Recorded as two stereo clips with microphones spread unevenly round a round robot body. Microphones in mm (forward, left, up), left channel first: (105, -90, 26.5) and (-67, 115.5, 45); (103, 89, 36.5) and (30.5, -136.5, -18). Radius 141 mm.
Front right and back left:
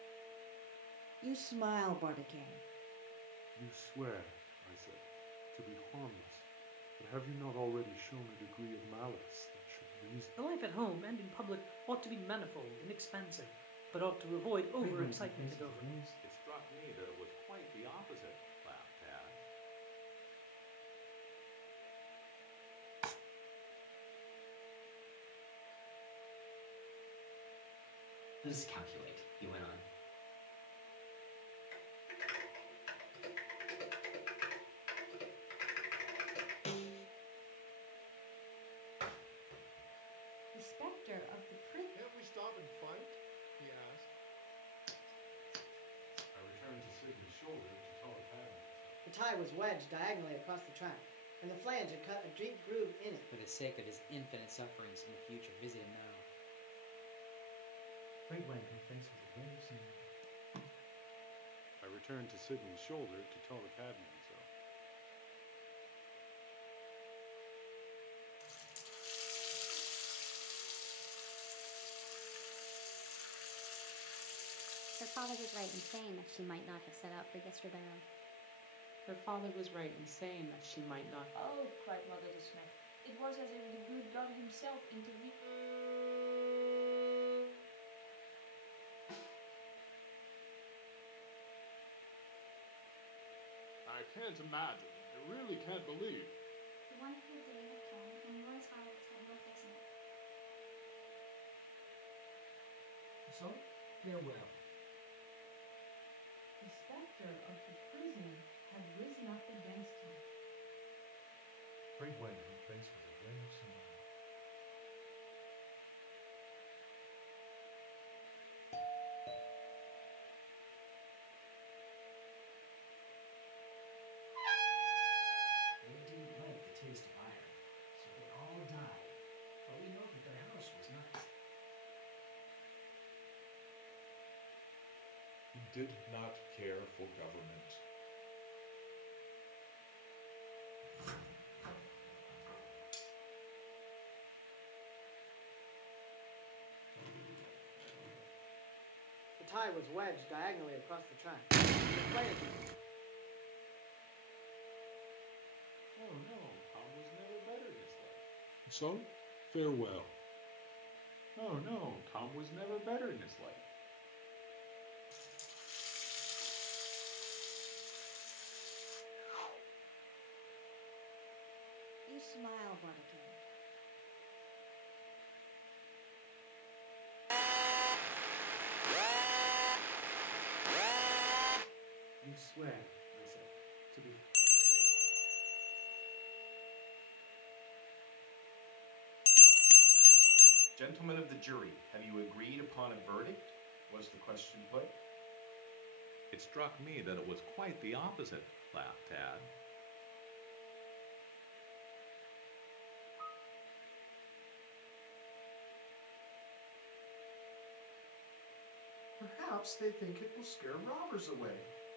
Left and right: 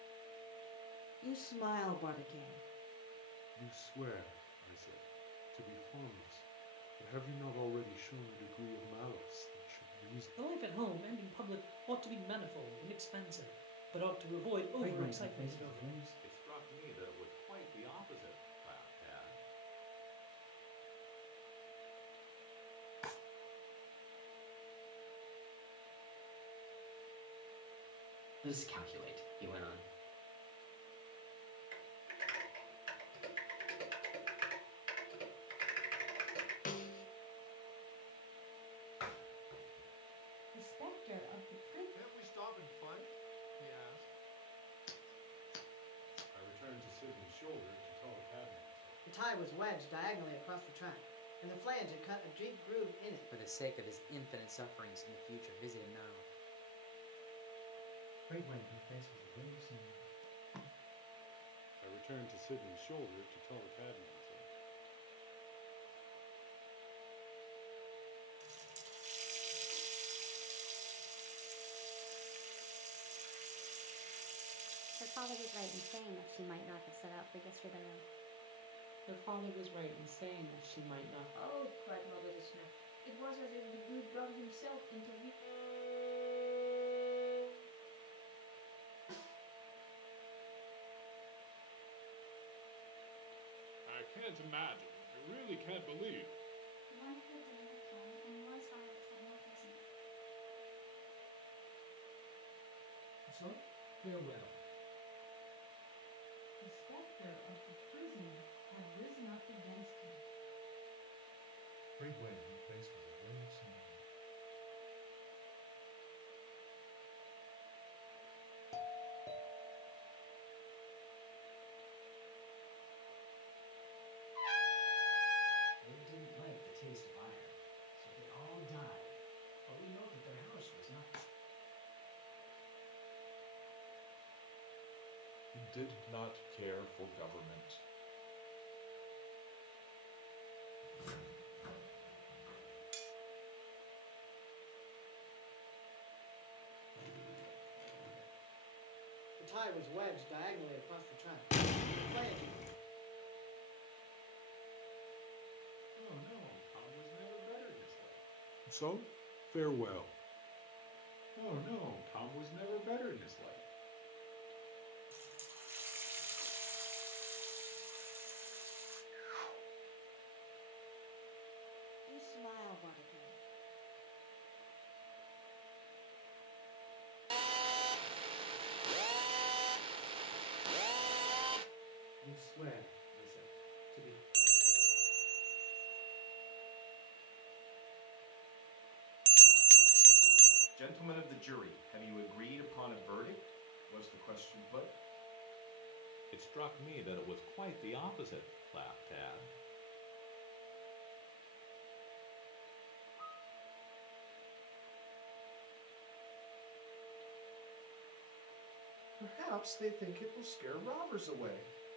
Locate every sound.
1.2 s a woman speaking: 105° left, 0.8 m
3.6 s a man speaking: 50° left, 1.0 m
10.4 s a man speaking: 145° right, 1.1 m
14.8 s a man speaking: 40° right, 2.5 m
16.2 s a man speaking: 150° right, 1.6 m
23.0 s a drawer: 155° left, 1.4 m
28.4 s a man speaking: 45° right, 3.5 m
31.7 s typing on a keyboard: 40° right, 4 m
36.6 s a snare drum: 20° left, 0.9 m
39.0 s a door slam: 65° left, 4.5 m
40.5 s a woman speaking: 165° right, 1.4 m
42.0 s a man speaking: 75° left, 1.3 m
44.9 s scissors: 90° left, 2.5 m
46.3 s a man speaking: 50° right, 4.5 m
49.1 s a man speaking: 75° left, 1.7 m
53.3 s a man speaking: 15° right, 1.1 m
58.3 s a man speaking: 30° left, 2 m
60.2 s tape being pulled: 175° right, 0.9 m
61.8 s a man speaking: 25° left, 0.8 m
68.4 s a running tap: 65° right, 0.7 m
75.0 s a woman speaking: 140° right, 0.9 m
79.1 s a woman speaking: 135° right, 1.2 m
81.3 s a woman speaking: 115° left, 3 m
85.4 s a violin: 95° left, 3 m
89.1 s a snare drum: 35° right, 3.5 m
93.9 s a man speaking: 115° right, 1.0 m
96.9 s a woman speaking: 85° left, 4 m
103.3 s a man speaking: 115° left, 3.5 m
106.6 s a woman speaking: 105° left, 2.0 m
112.0 s a man speaking: 145° right, 1.4 m
118.7 s a doorbell: 15° right, 1.8 m
124.3 s a trumpet: 95° left, 4 m
125.8 s a man speaking: 75° left, 4 m
131.1 s a drawer: 25° left, 1.8 m
135.5 s a man speaking: straight ahead, 1.5 m
140.8 s a cupboard door: 115° left, 3.5 m
142.9 s cutlery clinking: 120° right, 0.6 m
146.9 s dripping: 20° left, 3 m
149.4 s a man speaking: 145° right, 1.3 m
151.5 s an explosion: 130° left, 0.6 m
156.0 s a man speaking: 75° left, 1.5 m
158.7 s a man speaking: 25° right, 0.8 m
161.4 s a man speaking: 45° left, 1.5 m
165.1 s a running tap: 40° right, 0.9 m
169.1 s a whoosh: 110° right, 0.7 m
172.1 s a woman speaking: 135° left, 0.9 m
177.3 s a phone buzzing: 145° right, 0.5 m
182.2 s a man speaking: 120° left, 1.4 m
184.3 s a bell: 60° right, 0.6 m
190.8 s a man speaking: 110° left, 1.8 m
196.3 s a man speaking: 140° left, 0.8 m
203.2 s a piano: 55° left, 4 m
209.2 s a man speaking: 65° right, 2.5 m